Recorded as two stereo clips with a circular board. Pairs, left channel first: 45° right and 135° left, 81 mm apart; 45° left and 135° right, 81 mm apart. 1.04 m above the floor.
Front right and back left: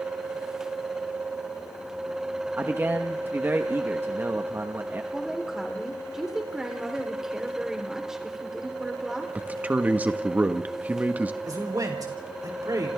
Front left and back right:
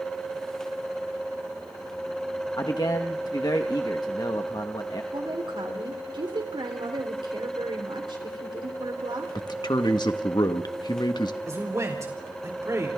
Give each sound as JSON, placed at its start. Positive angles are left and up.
{"t": 2.6, "sound": "a man speaking", "azimuth_deg": 75, "distance_m": 1.3}
{"t": 5.1, "sound": "a woman speaking", "azimuth_deg": -145, "distance_m": 4.0}
{"t": 9.3, "sound": "a man speaking", "azimuth_deg": 65, "distance_m": 1.6}
{"t": 11.5, "sound": "a man speaking", "azimuth_deg": 175, "distance_m": 3.5}